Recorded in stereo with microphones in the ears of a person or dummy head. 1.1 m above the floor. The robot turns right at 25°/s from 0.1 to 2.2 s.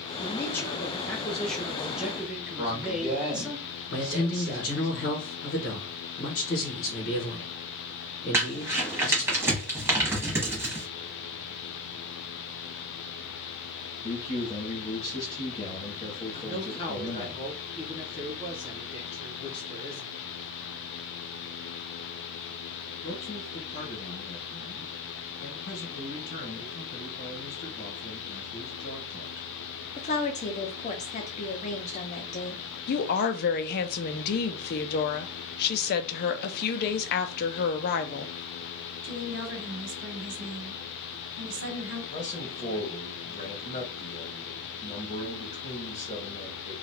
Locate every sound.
0.2 s a man speaking: 15° left (ahead or behind), 0.6 m; by 3.6 s 5° right (ahead or behind), 0.6 m
2.6 s a man speaking: 15° right (ahead or behind), 1.5 m
3.9 s a man speaking: 45° left (ahead or behind), 1.0 m
8.3 s crumpling: 10° right (ahead or behind), 1.1 m
14.0 s a man speaking: 35° left (ahead or behind), 1.9 m
16.3 s a man speaking: 35° left (ahead or behind), 1.0 m
23.0 s a man speaking: 50° left (ahead or behind), 1.2 m
30.0 s a woman speaking: 35° left (ahead or behind), 0.7 m
32.9 s a woman speaking: 60° left (ahead or behind), 0.5 m
39.0 s a woman speaking: 60° right (ahead or behind), 1.2 m
42.1 s a man speaking: 40° left (ahead or behind), 1.4 m